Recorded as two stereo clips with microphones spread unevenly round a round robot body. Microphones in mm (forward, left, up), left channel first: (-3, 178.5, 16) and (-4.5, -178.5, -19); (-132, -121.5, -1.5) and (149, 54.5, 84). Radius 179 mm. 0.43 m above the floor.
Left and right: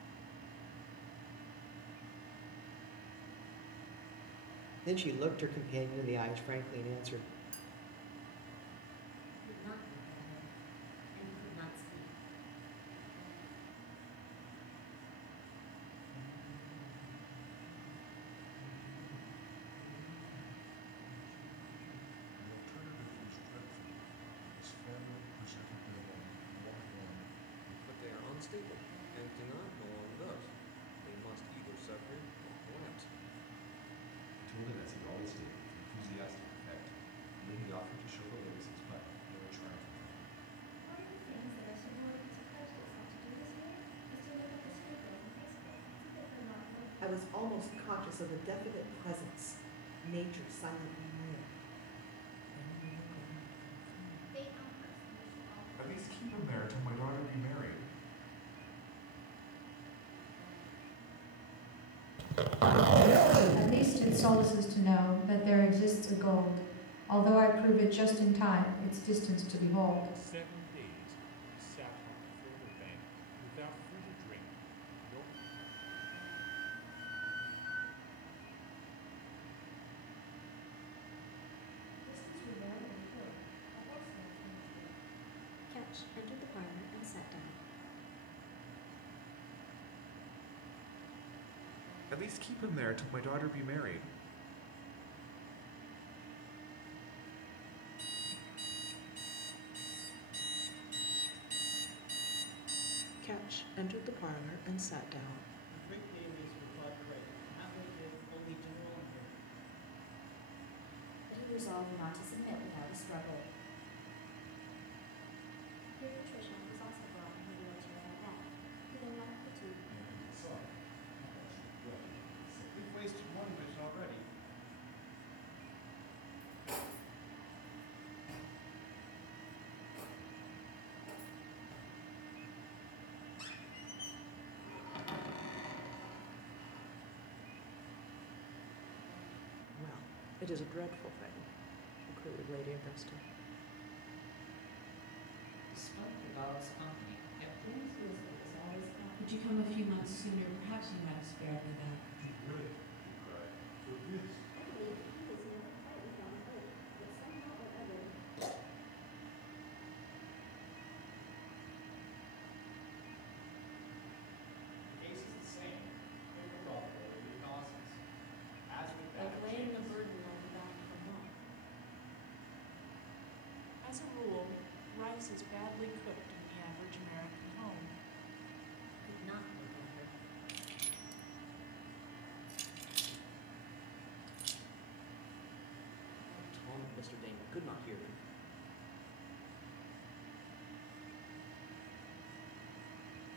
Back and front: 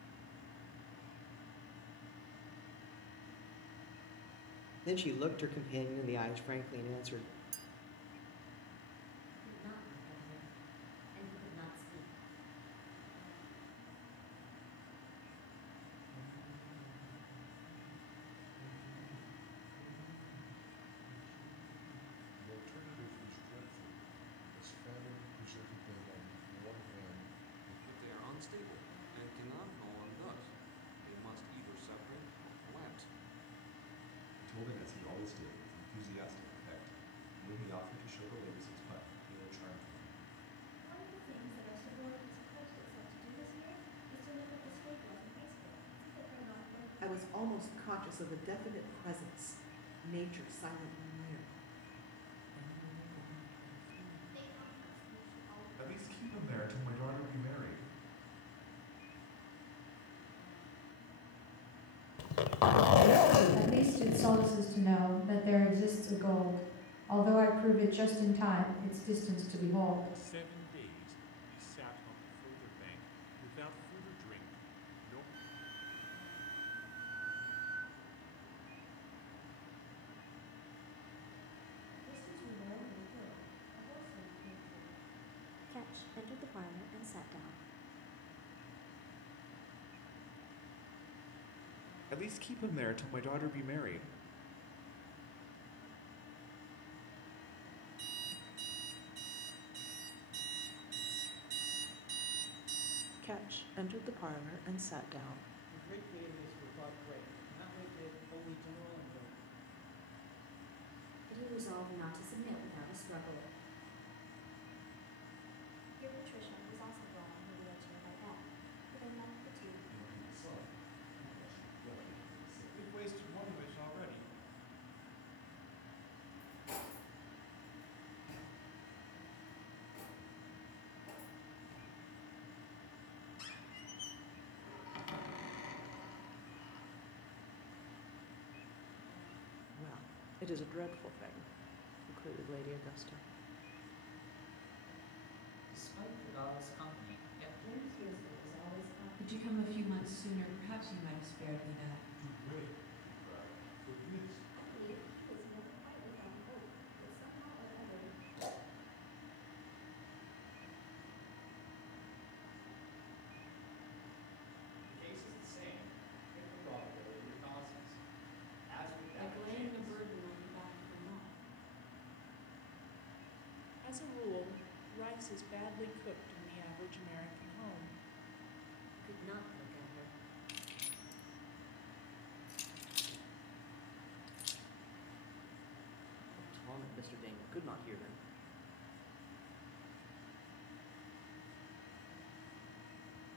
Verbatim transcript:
Then she looked her companion in the eyes frankly and answered, "He could not look at her, and he could not speak." The alternative was dreadful, as Father presented them on one hand. But they are unstable, and do not know on thus. They must either separate or collapse. I told him as he always did, with enthusiastic effect, and then he offered to show the ladies his putt, and they were triumphant. One of the things that Mister Williams supposed himself to do this year is to look at the schedules in Facebook. I was almost conscious of a definite presence, nature silently near. At least keep him there till my daughter be married. At least it solaces to know that there exists a goal. Although I prove it just in time, its distance to behold. Seven days he sat on the further bank without food or drink, nor Ketch entered the parlor and sat down. At least keep him there till my daughter be married. Ketch entered the parlor and sat down. The great ladies were thought great, not wicked, only general and good. But he resolved not to submit without a struggle. Here Patricia was also brought in her wheelchair and hat, with a young petite. We've wasted one wish already. Well, it is a dreadful thing, concluded Lady Augusta. Despite the doll's company, yet James Lisbon is always happy. Would you come a few months sooner? Perhaps you might have spared me that. You would, she cried. For this. The case is the same. In the probability of causes. As with that, like laying a burden on the back of a monk. As a rule, rice is badly cooked in the average American home. Could not look at her. Tom and Mister Damon could not hear them.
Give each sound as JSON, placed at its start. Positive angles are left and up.
{"t": 4.8, "sound": "a man speaking", "azimuth_deg": -135, "distance_m": 1.2}
{"t": 7.5, "sound": "a clink", "azimuth_deg": 0, "distance_m": 0.7}
{"t": 9.3, "sound": "a woman speaking", "azimuth_deg": 130, "distance_m": 2.5}
{"t": 16.1, "sound": "a woman speaking", "azimuth_deg": 150, "distance_m": 7.5}
{"t": 22.4, "sound": "a man speaking", "azimuth_deg": -35, "distance_m": 1.7}
{"t": 27.9, "sound": "a man speaking", "azimuth_deg": 30, "distance_m": 1.3}
{"t": 34.4, "sound": "a man speaking", "azimuth_deg": -55, "distance_m": 4.0}
{"t": 40.8, "sound": "a woman speaking", "azimuth_deg": -25, "distance_m": 3.5}
{"t": 47.0, "sound": "a woman speaking", "azimuth_deg": -40, "distance_m": 1.4}
{"t": 52.5, "sound": "a woman speaking", "azimuth_deg": 35, "distance_m": 1.6}
{"t": 54.3, "sound": "a woman speaking", "azimuth_deg": 0, "distance_m": 5.5}
{"t": 55.8, "sound": "a man speaking", "azimuth_deg": 80, "distance_m": 3.0}
{"t": 62.2, "sound": "a zipper", "azimuth_deg": -145, "distance_m": 0.8}
{"t": 63.5, "sound": "a woman speaking", "azimuth_deg": 120, "distance_m": 3.0}
{"t": 70.2, "sound": "a man speaking", "azimuth_deg": -145, "distance_m": 1.2}
{"t": 75.3, "sound": "a flute", "azimuth_deg": -10, "distance_m": 2.0}
{"t": 82.0, "sound": "a woman speaking", "azimuth_deg": 115, "distance_m": 3.0}
{"t": 85.7, "sound": "a woman speaking", "azimuth_deg": 135, "distance_m": 0.9}
{"t": 92.1, "sound": "a man speaking", "azimuth_deg": -115, "distance_m": 1.0}
{"t": 98.0, "sound": "an alarm clock", "azimuth_deg": -20, "distance_m": 5.0}
{"t": 103.2, "sound": "a woman speaking", "azimuth_deg": 140, "distance_m": 0.8}
{"t": 105.7, "sound": "a man speaking", "azimuth_deg": 140, "distance_m": 2.5}
{"t": 111.3, "sound": "a woman speaking", "azimuth_deg": 90, "distance_m": 1.2}
{"t": 116.0, "sound": "a woman speaking", "azimuth_deg": 10, "distance_m": 5.0}
{"t": 119.9, "sound": "a man speaking", "azimuth_deg": -165, "distance_m": 4.5}
{"t": 122.7, "sound": "a man speaking", "azimuth_deg": 150, "distance_m": 2.5}
{"t": 126.4, "sound": "cutlery clinking", "azimuth_deg": 180, "distance_m": 5.0}
{"t": 133.4, "sound": "a squeak", "azimuth_deg": 165, "distance_m": 1.8}
{"t": 139.8, "sound": "a woman speaking", "azimuth_deg": -170, "distance_m": 0.8}
{"t": 145.6, "sound": "a man speaking", "azimuth_deg": 160, "distance_m": 4.0}
{"t": 147.6, "sound": "a woman speaking", "azimuth_deg": 150, "distance_m": 6.5}
{"t": 149.2, "sound": "a woman speaking", "azimuth_deg": -35, "distance_m": 4.0}
{"t": 152.2, "sound": "a man speaking", "azimuth_deg": -175, "distance_m": 5.0}
{"t": 154.6, "sound": "a woman speaking", "azimuth_deg": 15, "distance_m": 6.0}
{"t": 158.4, "sound": "a pop", "azimuth_deg": 170, "distance_m": 7.5}
{"t": 164.9, "sound": "a man speaking", "azimuth_deg": 60, "distance_m": 3.0}
{"t": 169.2, "sound": "a woman speaking", "azimuth_deg": 80, "distance_m": 2.0}
{"t": 173.8, "sound": "a woman speaking", "azimuth_deg": -100, "distance_m": 1.4}
{"t": 179.0, "sound": "a woman speaking", "azimuth_deg": -40, "distance_m": 2.0}
{"t": 180.5, "sound": "keys jangling", "azimuth_deg": -130, "distance_m": 1.0}
{"t": 186.4, "sound": "a man speaking", "azimuth_deg": 150, "distance_m": 1.4}